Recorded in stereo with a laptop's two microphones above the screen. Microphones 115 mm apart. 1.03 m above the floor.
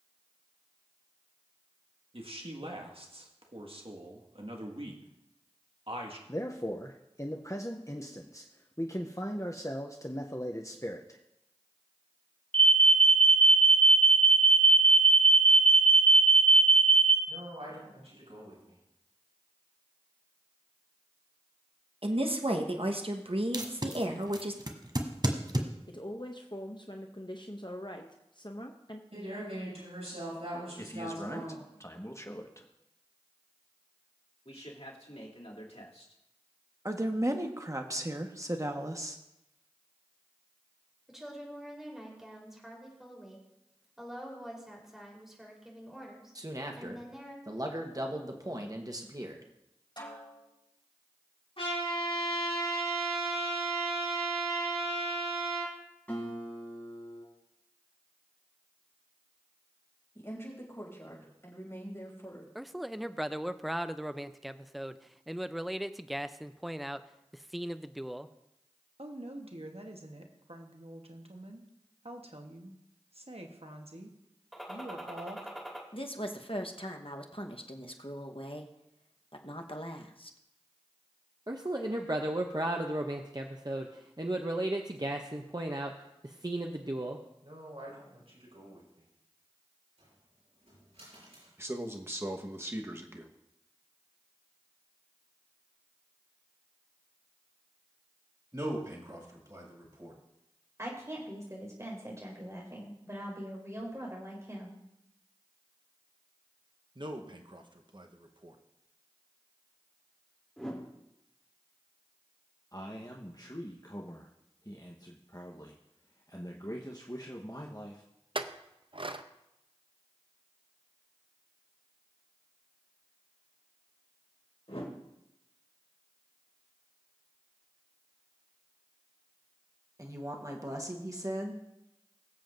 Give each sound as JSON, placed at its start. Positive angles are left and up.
{"t": 2.1, "sound": "a man speaking", "side_deg": -60, "distance_m": 1.6}
{"t": 6.3, "sound": "a man speaking", "side_deg": 30, "distance_m": 0.6}
{"t": 12.5, "sound": "an alarm", "side_deg": 15, "distance_m": 0.5}
{"t": 17.3, "sound": "a man speaking", "side_deg": -75, "distance_m": 7.0}
{"t": 22.0, "sound": "a woman speaking", "side_deg": -60, "distance_m": 1.2}
{"t": 23.5, "sound": "tape being pulled", "side_deg": -40, "distance_m": 1.3}
{"t": 25.9, "sound": "a woman speaking", "side_deg": 45, "distance_m": 0.6}
{"t": 29.1, "sound": "a woman speaking", "side_deg": -85, "distance_m": 7.0}
{"t": 30.8, "sound": "a man speaking", "side_deg": 25, "distance_m": 1.3}
{"t": 34.5, "sound": "a man speaking", "side_deg": 75, "distance_m": 3.0}
{"t": 36.9, "sound": "a woman speaking", "side_deg": -30, "distance_m": 1.2}
{"t": 41.1, "sound": "a woman speaking", "side_deg": -5, "distance_m": 3.5}
{"t": 46.4, "sound": "a man speaking", "side_deg": -35, "distance_m": 1.1}
{"t": 50.0, "sound": "a snare drum", "side_deg": 45, "distance_m": 6.0}
{"t": 51.6, "sound": "a trumpet", "side_deg": 60, "distance_m": 4.5}
{"t": 56.1, "sound": "a guitar", "side_deg": 15, "distance_m": 5.0}
{"t": 60.1, "sound": "a woman speaking", "side_deg": 25, "distance_m": 6.0}
{"t": 62.5, "sound": "a man speaking", "side_deg": 0, "distance_m": 0.5}
{"t": 69.0, "sound": "a woman speaking", "side_deg": -70, "distance_m": 1.1}
{"t": 74.5, "sound": "a gunshot", "side_deg": 0, "distance_m": 1.4}
{"t": 75.9, "sound": "a woman speaking", "side_deg": 55, "distance_m": 1.0}
{"t": 81.5, "sound": "a man speaking", "side_deg": -40, "distance_m": 0.6}
{"t": 87.4, "sound": "a man speaking", "side_deg": -65, "distance_m": 5.0}
{"t": 90.0, "sound": "a cupboard door", "side_deg": -85, "distance_m": 7.0}
{"t": 91.6, "sound": "a man speaking", "side_deg": -25, "distance_m": 1.2}
{"t": 98.5, "sound": "a man speaking", "side_deg": -35, "distance_m": 2.0}
{"t": 100.8, "sound": "a woman speaking", "side_deg": -30, "distance_m": 4.5}
{"t": 107.0, "sound": "a man speaking", "side_deg": -45, "distance_m": 0.9}
{"t": 110.6, "sound": "a whoosh", "side_deg": 5, "distance_m": 3.0}
{"t": 112.7, "sound": "a man speaking", "side_deg": 35, "distance_m": 1.0}
{"t": 118.3, "sound": "a clink", "side_deg": -55, "distance_m": 0.6}
{"t": 124.7, "sound": "a whoosh", "side_deg": 70, "distance_m": 1.7}
{"t": 130.0, "sound": "a woman speaking", "side_deg": -30, "distance_m": 1.1}